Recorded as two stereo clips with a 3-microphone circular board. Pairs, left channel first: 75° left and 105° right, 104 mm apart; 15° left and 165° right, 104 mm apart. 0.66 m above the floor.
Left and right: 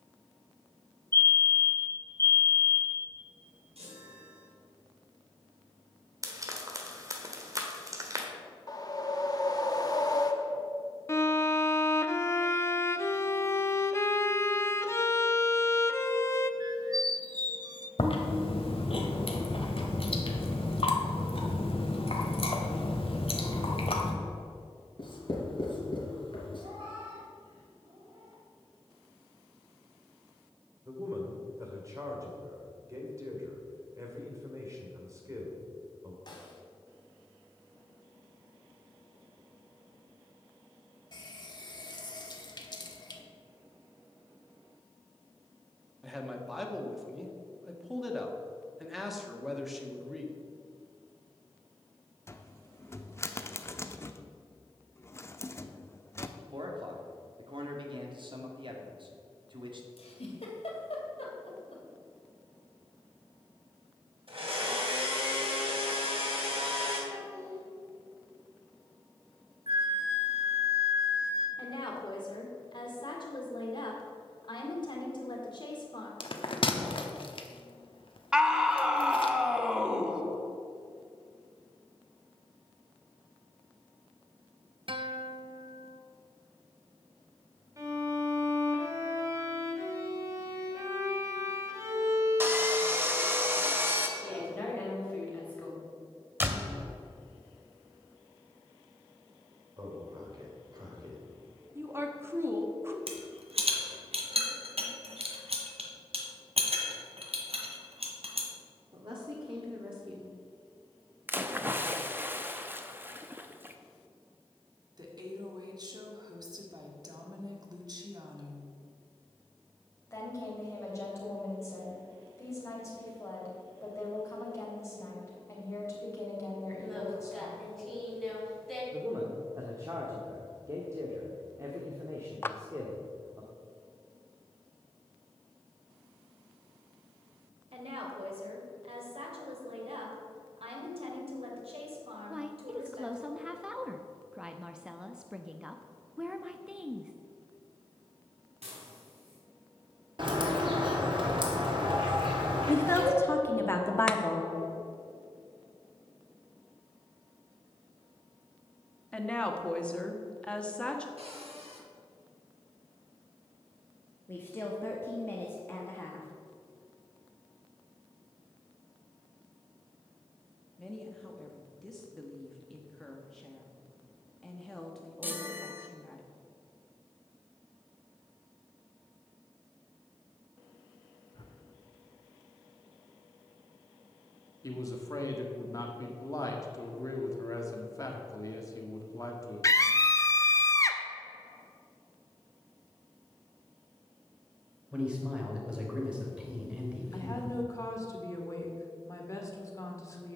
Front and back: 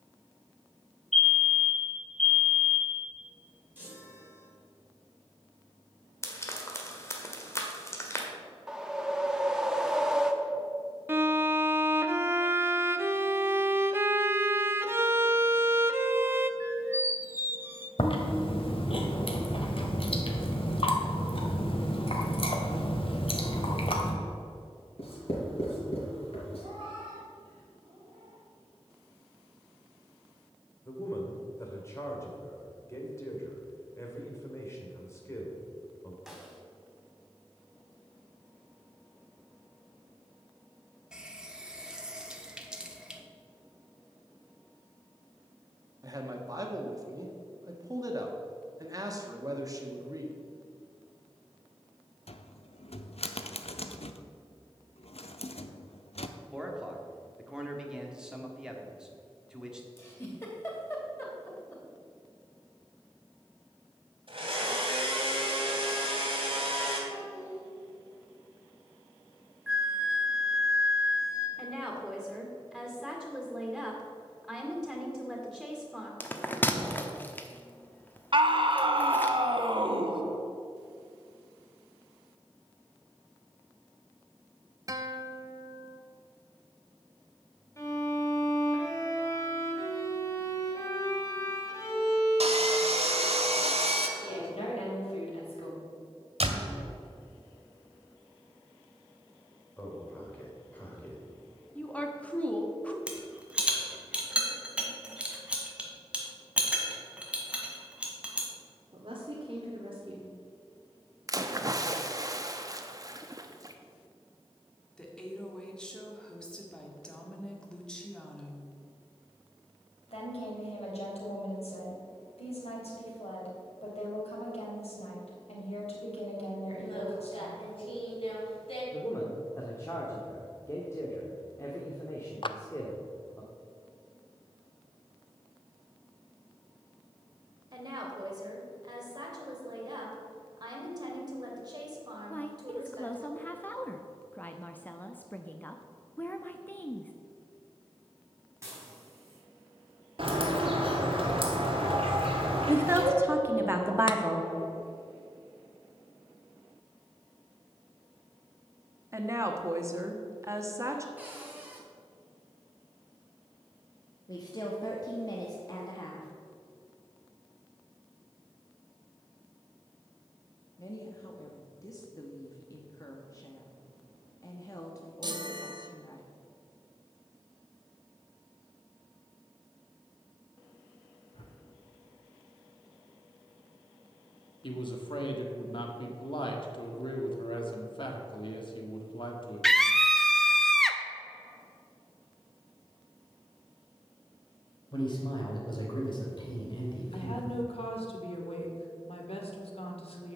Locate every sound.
1.1 s a fire alarm: 95° left, 1.6 m
3.8 s a chime: 95° right, 4 m
6.2 s frying: 50° right, 1.5 m
8.7 s a whoosh: 110° left, 0.8 m
11.1 s a violin: 130° left, 0.5 m
16.6 s a squeak: 110° right, 0.7 m
18.0 s chewing: 45° left, 1.4 m
25.0 s writing: 35° left, 3 m
26.6 s a cat meowing: 125° right, 3.5 m
30.9 s a man speaking: 45° right, 2 m
36.3 s a snare drum: 105° left, 2.5 m
41.1 s a running tap: 115° left, 1.1 m
46.0 s a man speaking: 165° left, 1.4 m
52.3 s a cupboard door: 10° left, 0.6 m
56.4 s a man speaking: 85° right, 1.6 m
60.0 s a giggle: 80° left, 2.5 m
64.3 s a blender: 130° right, 2.5 m
67.1 s a child speaking: 45° right, 1.2 m
69.7 s a flute: 85° right, 1.1 m
71.6 s a woman speaking: 100° left, 2 m
76.2 s a bell: 85° left, 1.0 m
78.3 s a scream: 175° left, 1.2 m
84.9 s a guitar: 115° right, 0.6 m
87.8 s a violin: 45° right, 1.7 m
92.4 s sawing: 175° right, 1.1 m
94.2 s a woman speaking: straight ahead, 4 m
96.4 s a door slam: 175° right, 2 m
99.8 s a man speaking: 55° right, 3 m
101.8 s a woman speaking: 55° right, 1.3 m
103.1 s a rattle: 85° right, 1.7 m
108.9 s a woman speaking: 135° right, 1.6 m
111.3 s a splash: 160° right, 0.8 m
115.0 s a woman speaking: 65° right, 2.0 m
120.1 s a woman speaking: 15° left, 3.5 m
126.8 s singing: 15° right, 3 m
128.9 s a man speaking: 45° right, 1.3 m
132.4 s a clap: 10° left, 0.5 m
137.7 s a woman speaking: 115° right, 2.5 m
142.3 s a woman speaking: 35° right, 0.5 m
148.6 s dishes clattering: 105° right, 4 m
150.2 s a bird: 140° right, 1.8 m
152.7 s a woman speaking: 135° left, 1.0 m
154.1 s chopping: 5° right, 0.5 m
159.1 s a woman speaking: 150° left, 1.2 m
161.2 s a cupboard door: 90° right, 2 m
164.3 s a woman speaking: 20° left, 1.2 m
170.8 s a woman speaking: 10° right, 1.1 m
175.2 s a chime: 170° right, 0.8 m
181.3 s a whoosh: 35° left, 1.2 m
184.6 s a man speaking: 25° left, 1.5 m
189.6 s a scream: 100° left, 0.7 m
194.9 s a man speaking: 25° right, 2.5 m
197.1 s a woman speaking: 15° left, 1.9 m